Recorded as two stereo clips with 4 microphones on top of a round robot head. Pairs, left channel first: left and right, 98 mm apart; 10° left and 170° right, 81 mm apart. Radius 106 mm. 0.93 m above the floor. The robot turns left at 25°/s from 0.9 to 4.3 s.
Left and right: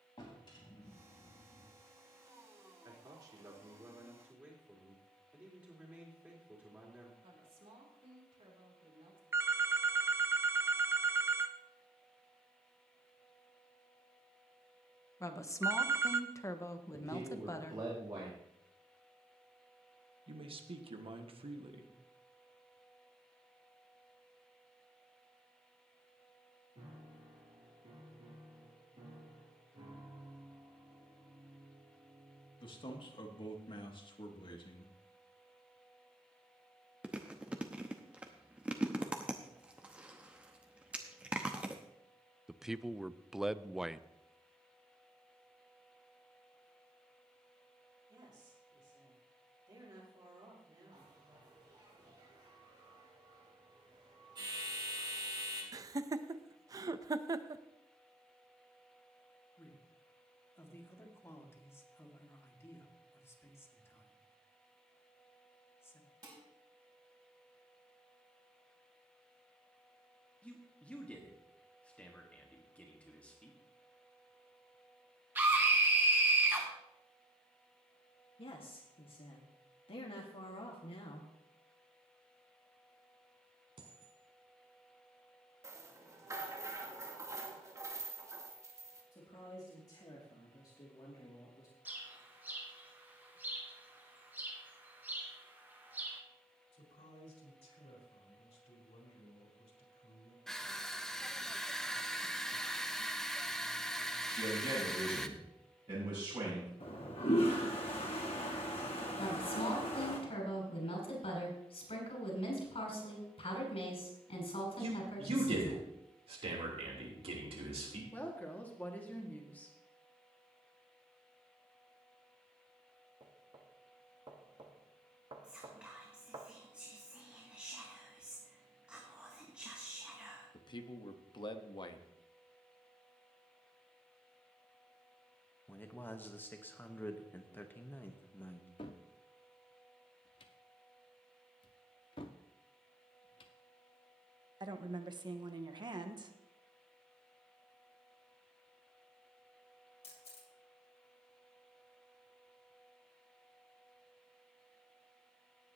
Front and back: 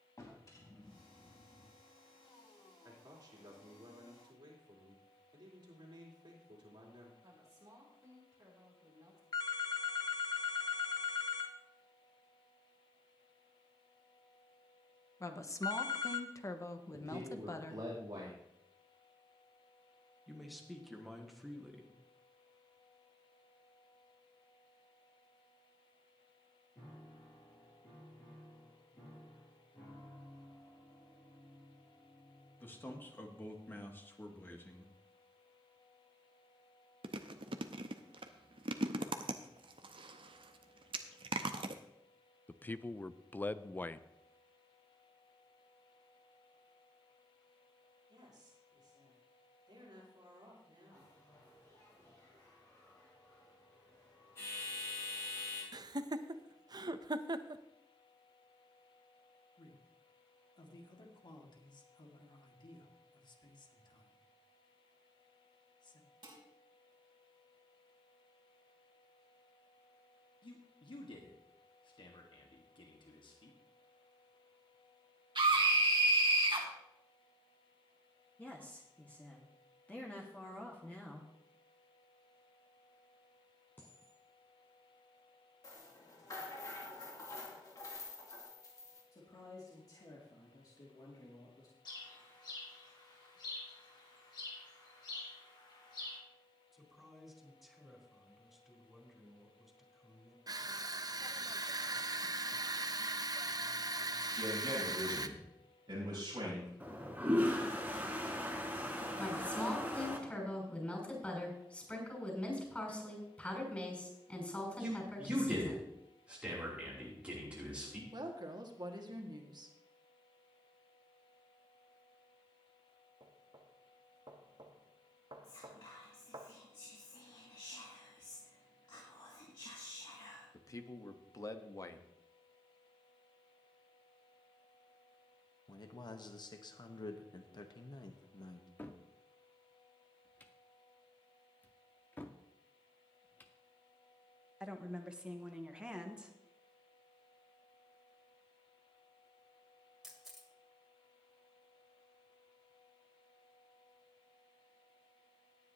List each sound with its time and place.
0.2 s a drawer: 55° left, 4 m; by 1.7 s 35° left, 4 m
2.9 s a man speaking: 125° right, 3.5 m; by 7.1 s 165° right, 3.5 m
7.2 s a woman speaking: 120° right, 3 m
9.3 s a phone ringing: 25° right, 0.9 m
15.2 s a woman speaking: 40° left, 1.3 m
16.9 s a man speaking: 135° right, 3 m
20.3 s a man speaking: 85° right, 1.6 m
26.8 s a piano: 55° right, 6 m
32.6 s a man speaking: 70° left, 2 m
37.0 s chewing: 170° right, 0.7 m
42.5 s a man speaking: 10° right, 0.6 m
48.1 s a woman speaking: 135° right, 6.5 m
50.9 s a bell: 50° right, 3.5 m
55.7 s laughter: 140° right, 0.6 m
59.6 s a man speaking: 30° left, 2 m
66.2 s dishes clattering: 140° right, 3.5 m
70.4 s a man speaking: 15° left, 1.6 m
75.3 s a scream: 160° right, 2.5 m
78.4 s a woman speaking: 80° left, 1.7 m
83.8 s a dropped coin: 65° right, 1.2 m
85.6 s a rattle: 35° right, 2.5 m
89.1 s a man speaking: 45° left, 2.5 m
91.8 s a bird: 20° right, 2.5 m
96.7 s a man speaking: 100° left, 4 m
100.5 s crushing: 175° left, 0.8 m
104.3 s a man speaking: 130° right, 6 m
106.8 s a toilet flushing: 120° left, 2.5 m
109.2 s a woman speaking: 80° left, 6.5 m
114.8 s a man speaking: 95° right, 3 m
118.1 s a woman speaking: 165° left, 1.9 m
123.2 s knocking: 135° right, 1.0 m
125.4 s whispering: 10° right, 2.5 m
130.5 s a man speaking: 55° left, 1.1 m
135.7 s a man speaking: 25° left, 1.1 m
138.8 s a cupboard door: 70° left, 0.5 m
144.6 s a woman speaking: 95° right, 1.3 m
150.0 s a camera shutter: 105° left, 2.5 m